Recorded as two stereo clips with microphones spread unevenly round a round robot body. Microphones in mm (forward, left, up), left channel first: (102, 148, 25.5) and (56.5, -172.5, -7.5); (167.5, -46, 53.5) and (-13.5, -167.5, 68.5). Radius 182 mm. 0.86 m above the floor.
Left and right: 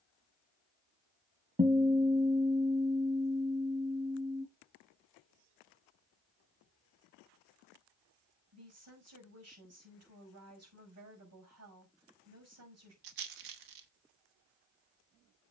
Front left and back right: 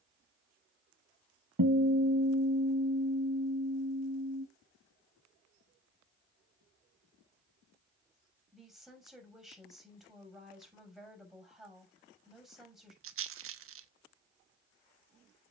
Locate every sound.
1.6 s a guitar: 170° right, 1.4 m
8.5 s a woman speaking: 60° right, 6 m
13.0 s a rattle: 125° right, 1.1 m